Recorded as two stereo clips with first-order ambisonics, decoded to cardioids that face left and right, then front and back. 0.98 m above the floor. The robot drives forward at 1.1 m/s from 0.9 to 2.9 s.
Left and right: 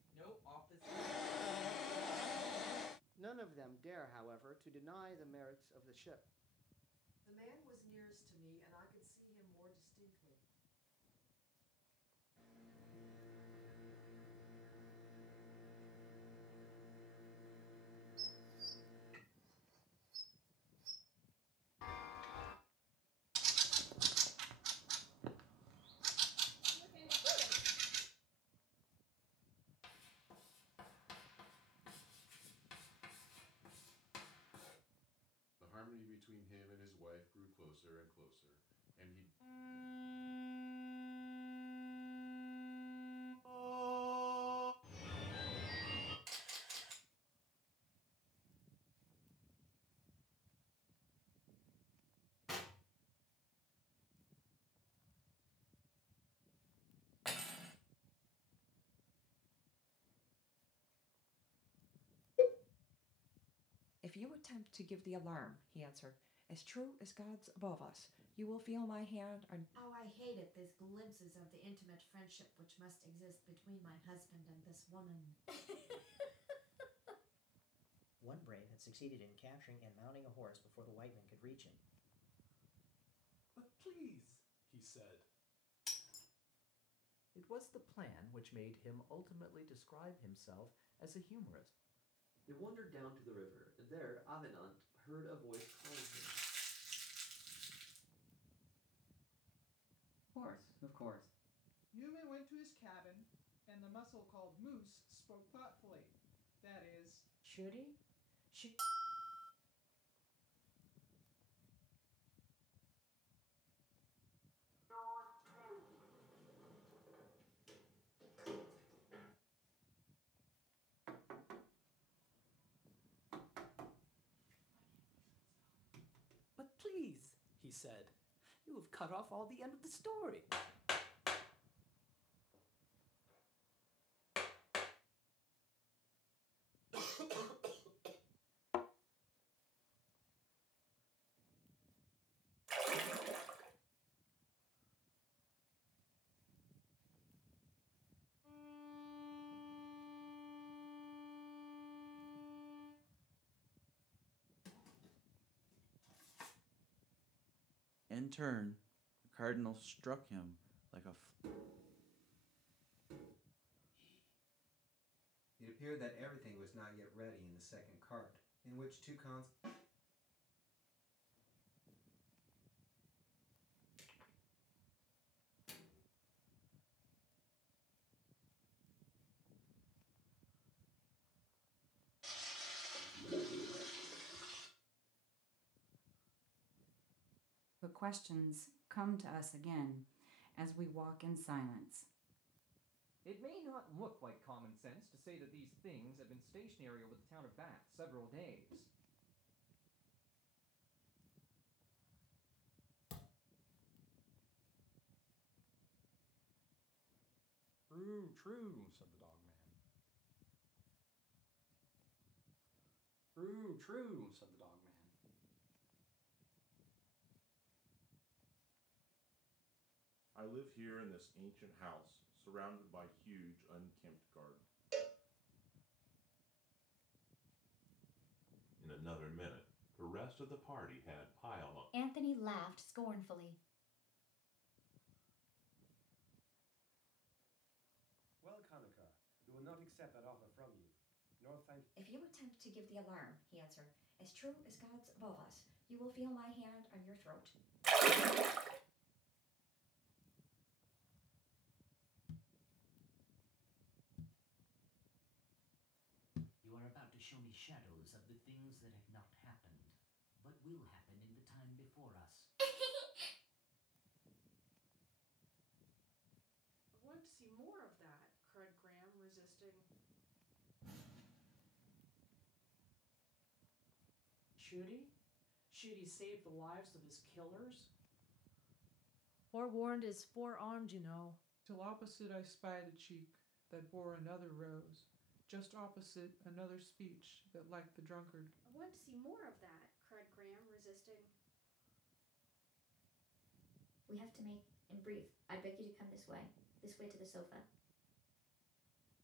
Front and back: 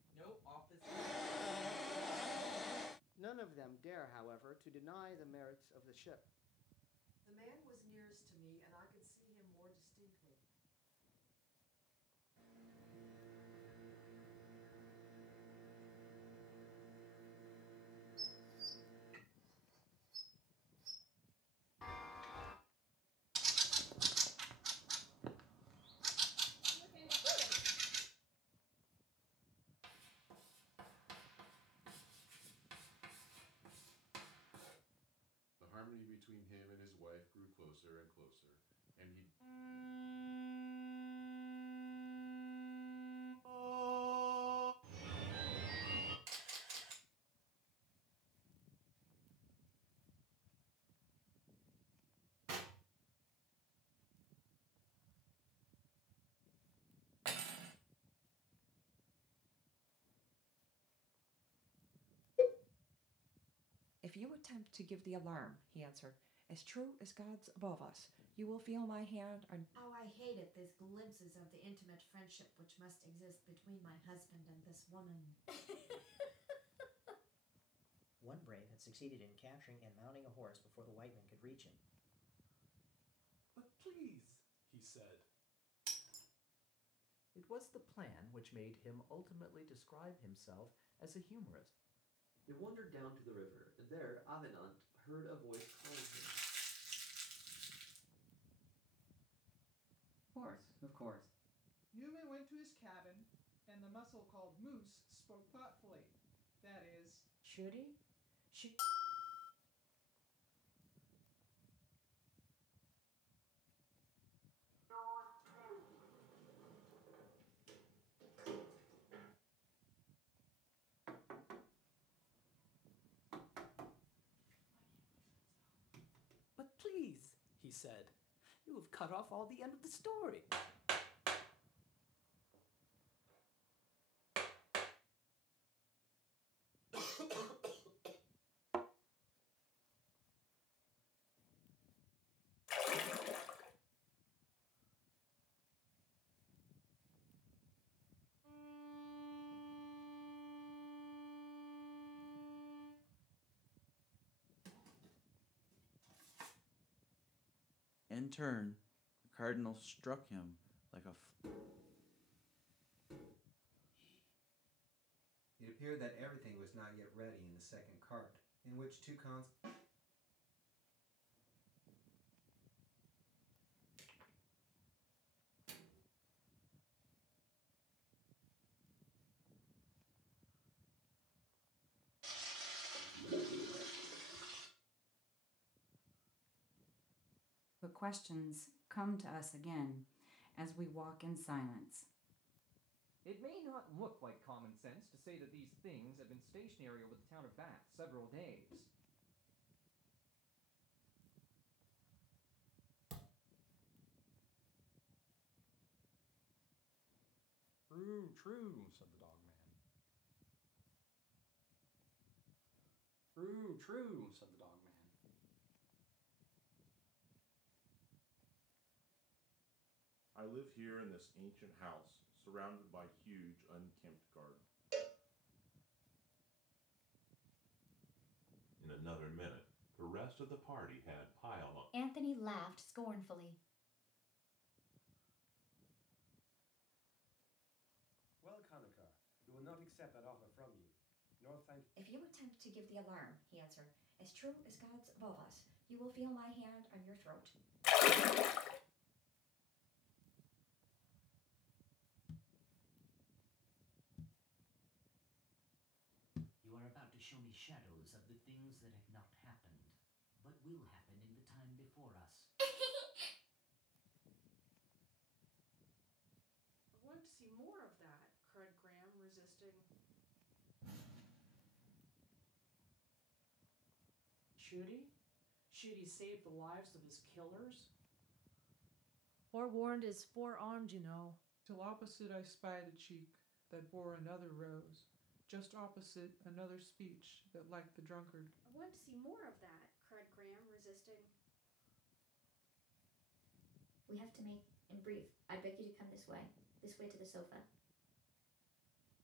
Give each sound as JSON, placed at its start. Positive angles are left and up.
{"t": 0.1, "sound": "a woman speaking", "azimuth_deg": 55, "distance_m": 2.5}
{"t": 3.2, "sound": "a man speaking", "azimuth_deg": -15, "distance_m": 0.7}
{"t": 7.2, "sound": "a woman speaking", "azimuth_deg": 170, "distance_m": 4.5}
{"t": 12.4, "sound": "a microwave", "azimuth_deg": -160, "distance_m": 2.5}
{"t": 18.2, "sound": "dishes clattering", "azimuth_deg": -130, "distance_m": 2.0}
{"t": 21.8, "sound": "a chime", "azimuth_deg": 80, "distance_m": 1.2}
{"t": 23.4, "sound": "a bird", "azimuth_deg": -125, "distance_m": 0.8}
{"t": 29.8, "sound": "writing", "azimuth_deg": 145, "distance_m": 2.5}
{"t": 35.6, "sound": "a man speaking", "azimuth_deg": 175, "distance_m": 2.0}
{"t": 39.4, "sound": "a violin", "azimuth_deg": 105, "distance_m": 1.8}
{"t": 43.5, "sound": "singing", "azimuth_deg": -160, "distance_m": 0.6}
{"t": 44.8, "sound": "a phone ringing", "azimuth_deg": 160, "distance_m": 1.4}
{"t": 46.3, "sound": "a camera shutter", "azimuth_deg": -155, "distance_m": 2.5}
{"t": 52.5, "sound": "knocking", "azimuth_deg": 180, "distance_m": 3.0}
{"t": 57.2, "sound": "cutlery clinking", "azimuth_deg": -175, "distance_m": 1.3}
{"t": 62.4, "sound": "a cowbell", "azimuth_deg": 65, "distance_m": 0.7}
{"t": 64.0, "sound": "a woman speaking", "azimuth_deg": 160, "distance_m": 0.9}
{"t": 69.8, "sound": "a woman speaking", "azimuth_deg": -145, "distance_m": 3.5}
{"t": 75.5, "sound": "a giggle", "azimuth_deg": 40, "distance_m": 1.0}
{"t": 78.2, "sound": "a man speaking", "azimuth_deg": 70, "distance_m": 1.4}
{"t": 83.6, "sound": "a man speaking", "azimuth_deg": 160, "distance_m": 1.8}
{"t": 85.9, "sound": "breaking glass", "azimuth_deg": 160, "distance_m": 1.9}
{"t": 87.3, "sound": "a man speaking", "azimuth_deg": 55, "distance_m": 1.0}
{"t": 92.5, "sound": "a man speaking", "azimuth_deg": -160, "distance_m": 3.0}
{"t": 95.5, "sound": "crumpling", "azimuth_deg": -150, "distance_m": 1.9}
{"t": 100.3, "sound": "a man speaking", "azimuth_deg": 105, "distance_m": 1.7}
{"t": 101.9, "sound": "a woman speaking", "azimuth_deg": 95, "distance_m": 1.3}
{"t": 107.4, "sound": "a woman speaking", "azimuth_deg": -155, "distance_m": 1.9}
{"t": 108.8, "sound": "a bell", "azimuth_deg": -20, "distance_m": 0.6}
{"t": 114.9, "sound": "a sliding door", "azimuth_deg": -175, "distance_m": 0.9}
{"t": 121.1, "sound": "knocking", "azimuth_deg": -135, "distance_m": 1.1}
{"t": 126.6, "sound": "a man speaking", "azimuth_deg": -5, "distance_m": 0.7}
{"t": 130.5, "sound": "hammering", "azimuth_deg": 155, "distance_m": 1.1}
{"t": 136.9, "sound": "a cough", "azimuth_deg": -120, "distance_m": 2.0}
{"t": 138.7, "sound": "a thud", "azimuth_deg": 110, "distance_m": 0.7}
{"t": 142.7, "sound": "a splash", "azimuth_deg": -40, "distance_m": 1.1}
{"t": 148.4, "sound": "a violin", "azimuth_deg": 175, "distance_m": 1.5}
{"t": 154.7, "sound": "a drawer", "azimuth_deg": 160, "distance_m": 2.5}
{"t": 158.1, "sound": "a man speaking", "azimuth_deg": -70, "distance_m": 0.5}
{"t": 161.4, "sound": "tapping", "azimuth_deg": -100, "distance_m": 1.6}
{"t": 163.9, "sound": "whispering", "azimuth_deg": 65, "distance_m": 1.4}
{"t": 165.6, "sound": "a man speaking", "azimuth_deg": 160, "distance_m": 4.5}
{"t": 169.6, "sound": "a snare drum", "azimuth_deg": -175, "distance_m": 2.5}
{"t": 174.0, "sound": "crushing", "azimuth_deg": 170, "distance_m": 2.0}
{"t": 175.7, "sound": "a microwave", "azimuth_deg": 165, "distance_m": 1.0}
{"t": 182.2, "sound": "a toilet flushing", "azimuth_deg": -170, "distance_m": 4.0}
{"t": 187.8, "sound": "a woman speaking", "azimuth_deg": -90, "distance_m": 1.1}
{"t": 193.2, "sound": "a man speaking", "azimuth_deg": -150, "distance_m": 0.9}
{"t": 198.7, "sound": "a whoosh", "azimuth_deg": -60, "distance_m": 1.4}
{"t": 203.1, "sound": "a thud", "azimuth_deg": 135, "distance_m": 2.0}
{"t": 207.9, "sound": "a man speaking", "azimuth_deg": 0, "distance_m": 0.8}
{"t": 213.4, "sound": "a man speaking", "azimuth_deg": -155, "distance_m": 1.6}
{"t": 220.3, "sound": "a man speaking", "azimuth_deg": -145, "distance_m": 1.1}
{"t": 224.9, "sound": "a cowbell", "azimuth_deg": -145, "distance_m": 1.4}
{"t": 228.8, "sound": "a man speaking", "azimuth_deg": 175, "distance_m": 2.5}
{"t": 231.9, "sound": "a woman speaking", "azimuth_deg": 65, "distance_m": 1.4}
{"t": 238.4, "sound": "a man speaking", "azimuth_deg": -60, "distance_m": 1.6}
{"t": 242.0, "sound": "a woman speaking", "azimuth_deg": 165, "distance_m": 3.5}
{"t": 247.8, "sound": "a splash", "azimuth_deg": -30, "distance_m": 0.9}
{"t": 252.3, "sound": "a thud", "azimuth_deg": 65, "distance_m": 0.6}
{"t": 256.6, "sound": "a man speaking", "azimuth_deg": 105, "distance_m": 2.5}
{"t": 262.6, "sound": "a giggle", "azimuth_deg": -155, "distance_m": 1.9}
{"t": 266.9, "sound": "a woman speaking", "azimuth_deg": -135, "distance_m": 2.5}
{"t": 270.8, "sound": "an explosion", "azimuth_deg": -150, "distance_m": 3.0}
{"t": 274.6, "sound": "a woman speaking", "azimuth_deg": 180, "distance_m": 2.5}
{"t": 279.5, "sound": "a woman speaking", "azimuth_deg": 145, "distance_m": 0.7}
{"t": 281.7, "sound": "a woman speaking", "azimuth_deg": -145, "distance_m": 1.2}
{"t": 288.6, "sound": "a woman speaking", "azimuth_deg": -140, "distance_m": 2.0}
{"t": 294.1, "sound": "a woman speaking", "azimuth_deg": -175, "distance_m": 3.0}